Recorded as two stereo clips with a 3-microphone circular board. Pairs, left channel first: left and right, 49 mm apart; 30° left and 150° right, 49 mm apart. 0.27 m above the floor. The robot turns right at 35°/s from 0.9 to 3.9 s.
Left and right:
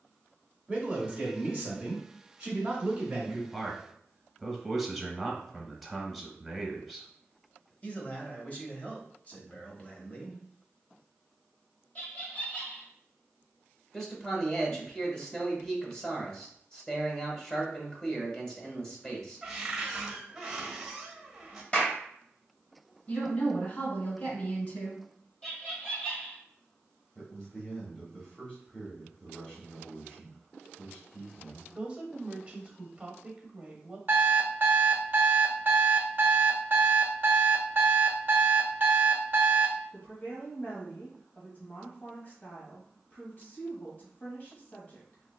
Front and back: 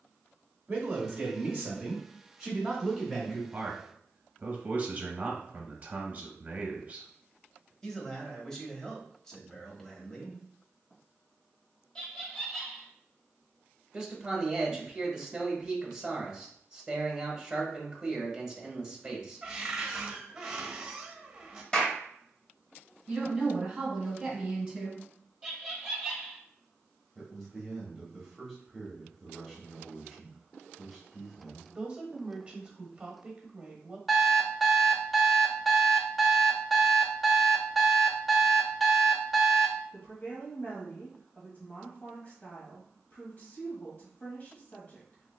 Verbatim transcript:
Bigelow is getting me something. She did not look at Bandicoot Park. Those voices are not from the tongues of natives. He's a lad I wish you to help, said Beryl blandly. Just upon the edge appeared the snowy peak of Saris, staring out sharp and clear against endless space. You don't know what a hobble you'll get me into. It was the end of the first period of the Russian Revolution, which evening... Those are the merchants who thought they could write well... The prevailing melody of its monophonic style proved suitable to furnish a subject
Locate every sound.
0.7 s a man speaking: 125° right, 1.1 m; by 3.4 s 35° right, 1.1 m
3.5 s a man speaking: 165° left, 1.1 m; by 7.7 s straight behind, 1.1 m
7.8 s a man speaking: 100° left, 1.2 m
11.9 s laughter: 95° left, 1.2 m
13.9 s a man speaking: 145° left, 1.1 m
19.4 s a cupboard door: 160° right, 1.1 m
21.7 s a clap: 80° left, 1.1 m
23.1 s a woman speaking: 135° left, 2.5 m
25.4 s laughter: 140° left, 1.7 m
27.1 s a man speaking: 105° left, 1.1 m
31.7 s a woman speaking: 125° right, 0.9 m
34.1 s an alarm clock: 60° right, 0.6 m
39.9 s a woman speaking: 65° left, 1.3 m